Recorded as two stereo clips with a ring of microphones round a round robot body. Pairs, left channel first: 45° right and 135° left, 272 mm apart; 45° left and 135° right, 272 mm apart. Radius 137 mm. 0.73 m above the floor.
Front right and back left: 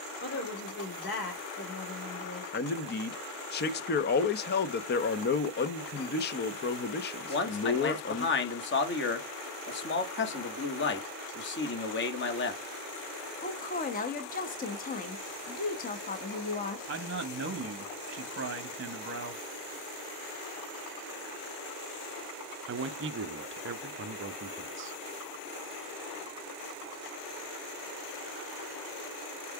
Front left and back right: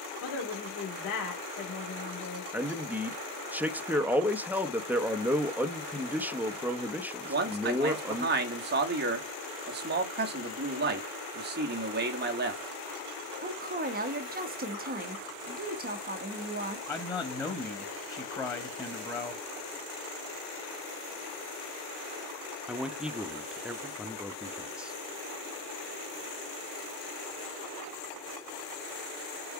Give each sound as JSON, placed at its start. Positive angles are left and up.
{"t": 0.2, "sound": "a woman speaking", "azimuth_deg": 5, "distance_m": 2.5}
{"t": 2.5, "sound": "a man speaking", "azimuth_deg": -55, "distance_m": 0.8}
{"t": 7.3, "sound": "a man speaking", "azimuth_deg": -85, "distance_m": 1.7}
{"t": 13.4, "sound": "a woman speaking", "azimuth_deg": -90, "distance_m": 1.2}
{"t": 16.9, "sound": "a man speaking", "azimuth_deg": 115, "distance_m": 1.1}
{"t": 22.7, "sound": "a man speaking", "azimuth_deg": 140, "distance_m": 0.5}